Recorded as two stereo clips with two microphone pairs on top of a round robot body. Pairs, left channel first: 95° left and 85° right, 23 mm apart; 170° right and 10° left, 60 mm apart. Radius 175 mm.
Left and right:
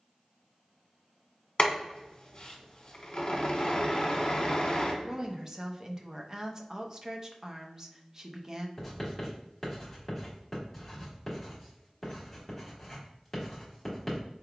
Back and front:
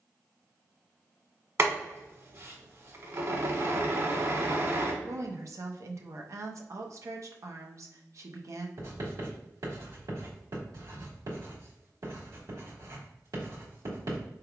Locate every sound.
1.6 s boiling: 45° left, 1.5 m
5.0 s a woman speaking: 25° right, 0.7 m
8.8 s writing: 10° left, 1.6 m